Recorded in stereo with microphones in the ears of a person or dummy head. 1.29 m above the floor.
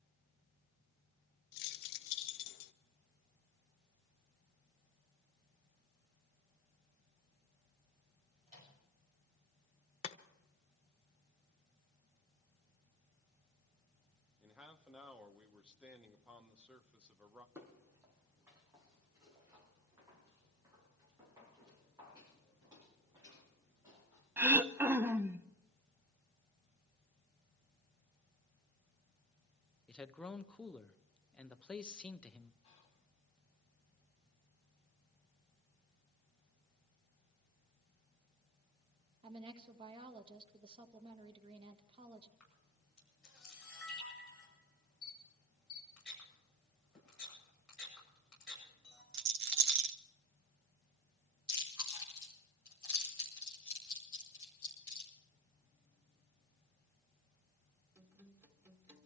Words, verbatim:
In half an hour, we were standing upon the surface of a rock. It had grown cooler, and the place seemed to him I'm an exobiologist with a supplementary degree in anthropology.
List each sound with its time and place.
1.5 s keys jangling: 60° left (ahead or behind), 1.3 m; by 2.7 s 50° left (ahead or behind), 0.8 m
8.5 s a microwave: 40° right (ahead or behind), 7.5 m
10.0 s chopping: 35° left (ahead or behind), 1.1 m
14.4 s a man speaking: 5° right (ahead or behind), 1.1 m
17.6 s footsteps: 10° right (ahead or behind), 2.5 m; by 24.2 s 25° right (ahead or behind), 12.5 m
24.4 s throat clearing: 10° right (ahead or behind), 0.6 m
29.9 s a man speaking: 5° left (ahead or behind), 0.7 m
32.6 s whispering: 30° left (ahead or behind), 3.5 m
39.2 s a woman speaking: 30° right (ahead or behind), 1.7 m
42.4 s a camera shutter: centre (ahead or behind), 8 m
49.1 s a rattle: 60° right (ahead or behind), 0.8 m
51.5 s chewing: 25° right (ahead or behind), 4.5 m
58.0 s a guitar: 15° right (ahead or behind), 2.5 m